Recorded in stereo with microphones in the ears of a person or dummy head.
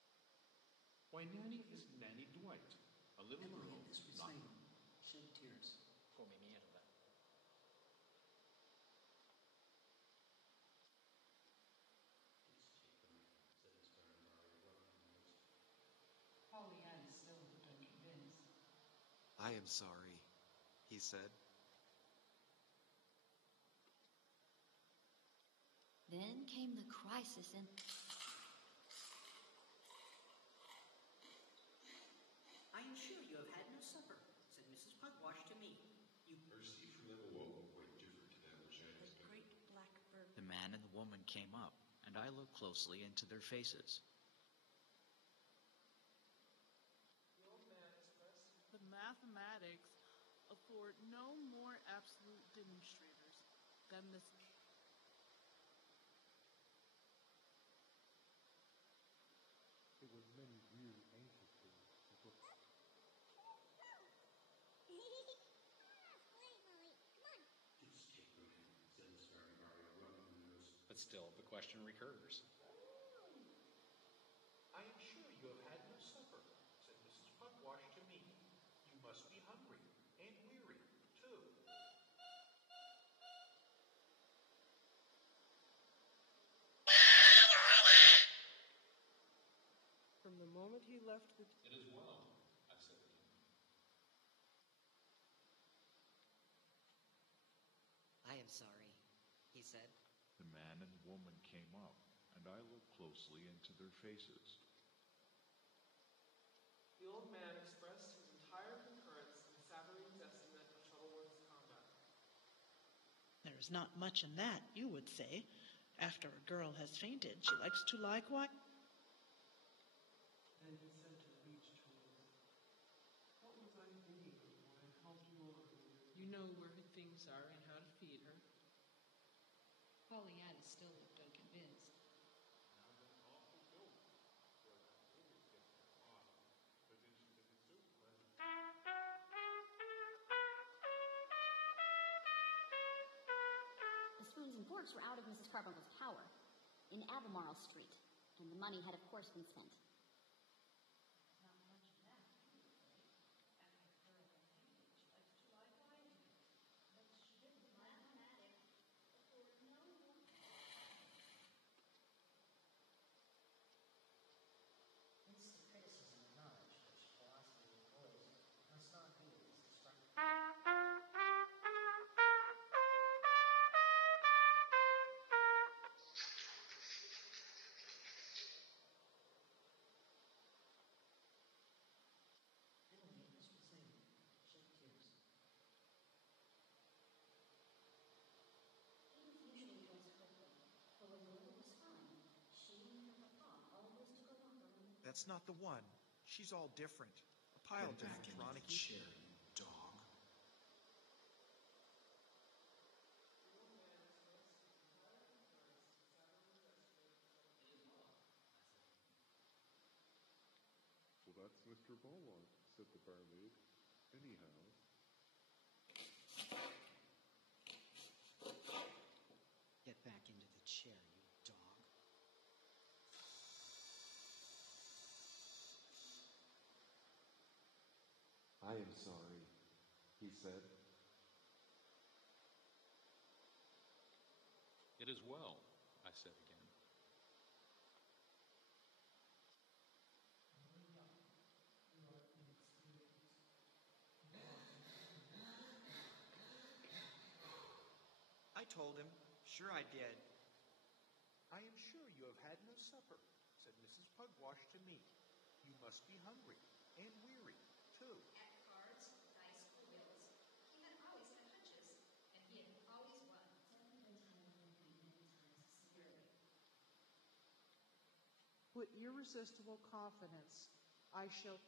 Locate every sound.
1.1 s a man speaking: 25° right (ahead or behind), 2 m
3.4 s a man speaking: 20° left (ahead or behind), 3.5 m
6.2 s a man speaking: 70° right (ahead or behind), 1.6 m
12.4 s a man speaking: 35° right (ahead or behind), 5.5 m
16.5 s a woman speaking: 15° left (ahead or behind), 8 m
19.4 s a man speaking: 80° left, 0.5 m
26.1 s a woman speaking: 80° right, 1.0 m
27.8 s chewing: 5° left (ahead or behind), 9 m
32.7 s a man speaking: 60° left (ahead or behind), 3 m
36.5 s a man speaking: 40° left (ahead or behind), 5.5 m
39.0 s a woman speaking: 65° right (ahead or behind), 2.5 m
40.4 s a man speaking: 80° left, 0.6 m
47.4 s a woman speaking: 20° right (ahead or behind), 6.5 m
48.7 s a woman speaking: 75° left (ahead or behind), 0.5 m
54.4 s a snare drum: 40° left (ahead or behind), 8 m
60.0 s a man speaking: 15° left (ahead or behind), 0.8 m
62.4 s a child speaking: 25° left (ahead or behind), 0.6 m
67.8 s a man speaking: 45° left (ahead or behind), 4.5 m
70.9 s a man speaking: 5° left (ahead or behind), 1.5 m
72.6 s a cat meowing: centre (ahead or behind), 4 m
74.7 s a man speaking: 5° right (ahead or behind), 5 m
81.7 s an alarm clock: 5° left (ahead or behind), 4.5 m
86.9 s a shout: 10° left (ahead or behind), 0.9 m
90.2 s a woman speaking: 35° left (ahead or behind), 0.7 m
91.6 s a man speaking: 35° right (ahead or behind), 7.5 m
98.2 s a man speaking: 55° right (ahead or behind), 1.1 m
100.4 s a man speaking: 5° left (ahead or behind), 1.0 m
107.0 s a woman speaking: 5° left (ahead or behind), 5 m
113.4 s a woman speaking: 40° left (ahead or behind), 0.6 m
117.5 s a piano: 80° right, 1.2 m
120.5 s a woman speaking: 10° right (ahead or behind), 9 m
126.1 s a woman speaking: 55° left (ahead or behind), 1.7 m
130.1 s a woman speaking: 45° left (ahead or behind), 1.8 m
132.7 s a man speaking: 5° left (ahead or behind), 4.5 m
138.4 s a trumpet: 35° left (ahead or behind), 1.1 m
144.2 s a woman speaking: 20° left (ahead or behind), 1.3 m
151.1 s a woman speaking: 5° left (ahead or behind), 8.5 m
157.6 s a woman speaking: 35° left (ahead or behind), 6.5 m
160.2 s a sliding door: 35° left (ahead or behind), 2.5 m
165.3 s a man speaking: 15° right (ahead or behind), 7 m
170.2 s a trumpet: 65° right (ahead or behind), 0.9 m
176.0 s scissors: centre (ahead or behind), 8.5 m
182.9 s a man speaking: 15° right (ahead or behind), 5.5 m
189.1 s a woman speaking: 20° right (ahead or behind), 7.5 m
195.0 s a man speaking: 55° left (ahead or behind), 0.6 m
197.8 s a man speaking: 75° left (ahead or behind), 2.5 m
203.4 s a woman speaking: 40° left (ahead or behind), 7 m
207.6 s a man speaking: 40° left (ahead or behind), 9.5 m
211.3 s a man speaking: 15° left (ahead or behind), 1.0 m
215.9 s chopping: 25° left (ahead or behind), 1.3 m
219.8 s a man speaking: 45° right (ahead or behind), 0.7 m
222.8 s a camera shutter: 55° left (ahead or behind), 4.5 m
228.6 s a man speaking: 20° right (ahead or behind), 1.2 m
235.0 s a man speaking: 10° left (ahead or behind), 0.8 m
240.5 s a woman speaking: 40° right (ahead or behind), 7.5 m
244.3 s breathing: 20° right (ahead or behind), 9.5 m
248.6 s a man speaking: 60° right (ahead or behind), 1.3 m
251.5 s a man speaking: 15° left (ahead or behind), 1.1 m
258.3 s a woman speaking: 70° left (ahead or behind), 6.5 m
263.7 s a woman speaking: 60° left (ahead or behind), 9.5 m
268.7 s a woman speaking: 20° left (ahead or behind), 0.8 m